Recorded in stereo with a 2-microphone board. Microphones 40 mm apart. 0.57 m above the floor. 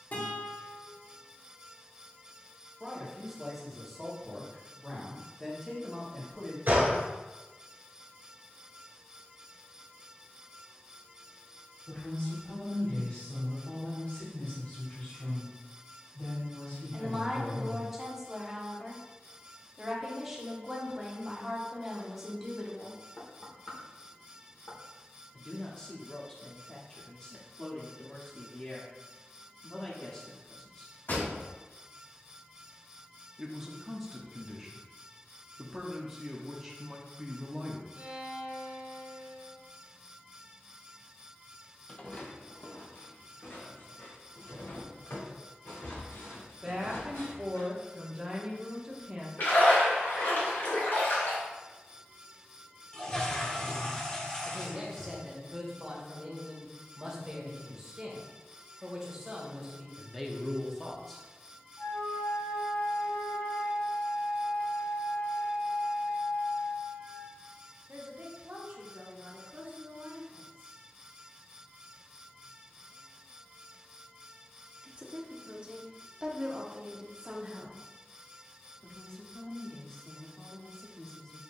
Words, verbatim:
Fry a few slices of salt pork brown, then take them up and put it in. The prince of Palamon son of fallen sickness of Sir Tristram. Then was he. In the mind of the Lord Chancellor, however, the recognition of Gwynplaine by Harquail was indubitable. I do not see ropes manufactured and set floating diversely in the air, but I guess their presence. It was a constant condition, the permanency of which might be relied on. Back and forth from dining room to pantry. The next said that goods bought from England must bear the king's stamp, for which a sum was to be. They rule thoughts. There's a big plum tree growing on it close to the wine press. It's a difficulty, but we'll operate it somehow.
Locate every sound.
0.1 s a guitar: 45° left (ahead or behind), 1.6 m
2.8 s a man speaking: 5° right (ahead or behind), 1.3 m
6.7 s a gunshot: 55° right (ahead or behind), 1.3 m
11.9 s a woman speaking: 50° left (ahead or behind), 1.8 m
16.9 s a woman speaking: 5° right (ahead or behind), 1.2 m
23.2 s knocking: 50° left (ahead or behind), 1.2 m
25.3 s a man speaking: 20° left (ahead or behind), 0.8 m
31.1 s a pop: 60° left (ahead or behind), 2 m
33.4 s a man speaking: 10° right (ahead or behind), 0.6 m
38.0 s a violin: 45° right (ahead or behind), 1.3 m
41.9 s footsteps: 25° left (ahead or behind), 0.8 m; by 47.6 s 70° left (ahead or behind), 4.5 m
46.6 s a woman speaking: 20° right (ahead or behind), 1.0 m
49.4 s a splash: 65° left (ahead or behind), 2 m
52.9 s a toilet flushing: 20° left (ahead or behind), 0.8 m
54.5 s a man speaking: 15° right (ahead or behind), 1.4 m
60.0 s a man speaking: centre (ahead or behind), 0.6 m
61.8 s a flute: 65° left (ahead or behind), 2 m
67.9 s a woman speaking: 55° right (ahead or behind), 1.1 m
74.8 s a woman speaking: 25° right (ahead or behind), 0.7 m
78.8 s a woman speaking: 15° left (ahead or behind), 0.8 m